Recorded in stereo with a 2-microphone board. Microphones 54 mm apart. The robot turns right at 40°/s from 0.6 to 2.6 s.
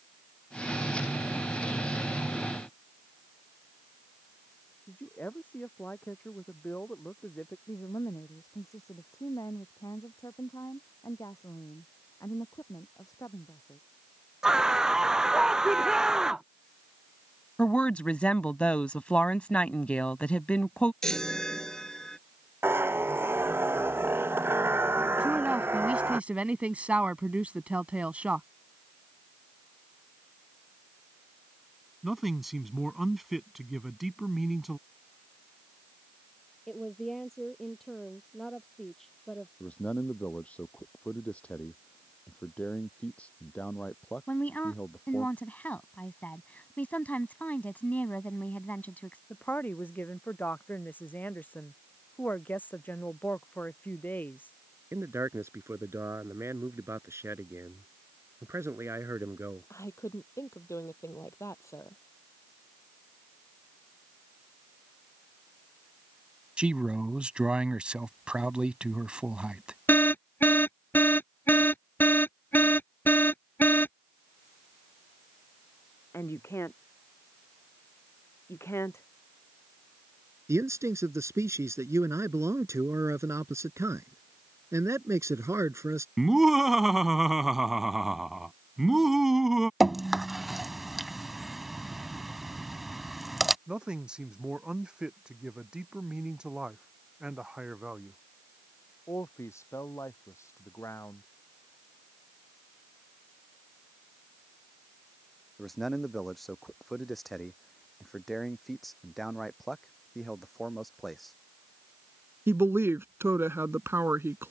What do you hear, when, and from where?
4.9 s a man speaking: 30° left (ahead or behind)
7.7 s a woman speaking: 85° left
14.4 s a scream: 10° right (ahead or behind)
17.6 s a woman speaking: 20° left (ahead or behind)
21.0 s a chime: 10° left (ahead or behind)
22.6 s a zipper: 40° right (ahead or behind)
25.2 s a woman speaking: 25° right (ahead or behind)
32.0 s a man speaking: 5° right (ahead or behind)
36.7 s a woman speaking: 5° left (ahead or behind)
39.6 s a man speaking: 25° left (ahead or behind)
44.3 s a woman speaking: 30° left (ahead or behind)
49.3 s a woman speaking: 35° left (ahead or behind)
54.9 s a man speaking: 55° right (ahead or behind)
59.7 s a woman speaking: 60° left (ahead or behind)
66.6 s a man speaking: 20° right (ahead or behind)
69.9 s an alarm: 40° left (ahead or behind)
76.1 s a woman speaking: 55° left (ahead or behind)
80.5 s a man speaking: 60° right (ahead or behind)
86.2 s laughter: 5° right (ahead or behind)
89.8 s dripping: 5° right (ahead or behind)
93.7 s a man speaking: 15° right (ahead or behind)
99.1 s a man speaking: 60° left (ahead or behind)
105.6 s a man speaking: 5° left (ahead or behind)
112.5 s a woman speaking: 50° right (ahead or behind)